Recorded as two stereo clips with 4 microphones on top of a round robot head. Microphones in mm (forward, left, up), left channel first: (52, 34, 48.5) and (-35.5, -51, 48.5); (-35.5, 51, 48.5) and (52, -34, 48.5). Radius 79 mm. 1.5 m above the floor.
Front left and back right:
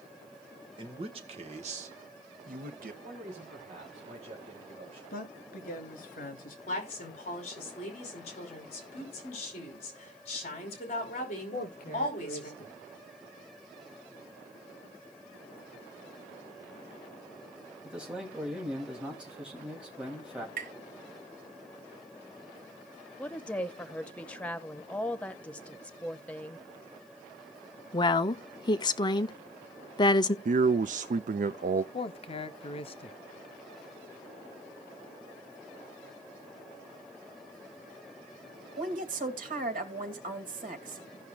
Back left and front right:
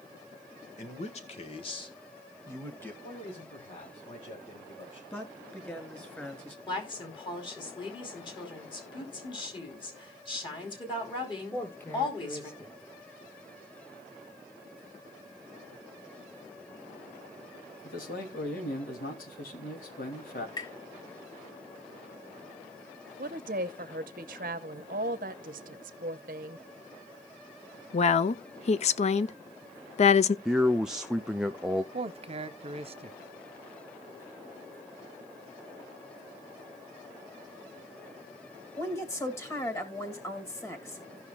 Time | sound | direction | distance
0.8 | a man speaking | 170° left | 1.6 m
3.0 | a man speaking | 175° right | 3 m
5.1 | a man speaking | 60° left | 2.5 m
6.7 | a woman speaking | 85° left | 3.5 m
11.5 | a man speaking | 65° left | 5 m
17.8 | a man speaking | 140° left | 2.5 m
20.6 | tapping | 160° right | 0.9 m
23.2 | a woman speaking | 35° right | 0.7 m
27.9 | a woman speaking | 100° left | 0.7 m
30.4 | a man speaking | 130° right | 0.5 m
31.9 | a man speaking | straight ahead | 0.8 m
38.8 | a woman speaking | 155° right | 2 m